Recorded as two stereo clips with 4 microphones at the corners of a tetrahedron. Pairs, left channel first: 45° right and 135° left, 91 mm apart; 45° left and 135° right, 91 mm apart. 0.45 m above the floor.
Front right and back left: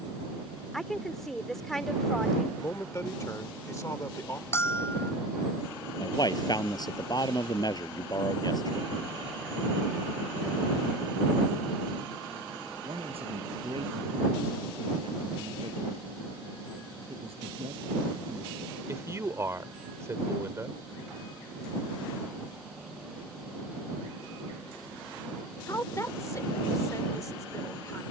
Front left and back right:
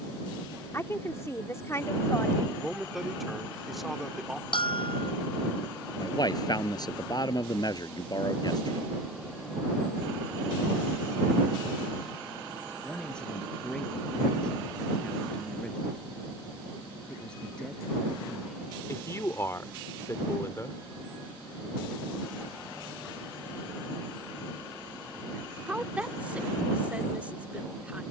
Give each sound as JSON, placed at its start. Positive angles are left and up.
{"t": 0.7, "sound": "a woman speaking", "azimuth_deg": 35}
{"t": 2.6, "sound": "a man speaking", "azimuth_deg": -45}
{"t": 4.5, "sound": "a bell", "azimuth_deg": 20}
{"t": 6.0, "sound": "a man speaking", "azimuth_deg": 0}
{"t": 12.8, "sound": "a man speaking", "azimuth_deg": 125}
{"t": 18.9, "sound": "a man speaking", "azimuth_deg": 90}
{"t": 25.7, "sound": "a woman speaking", "azimuth_deg": -70}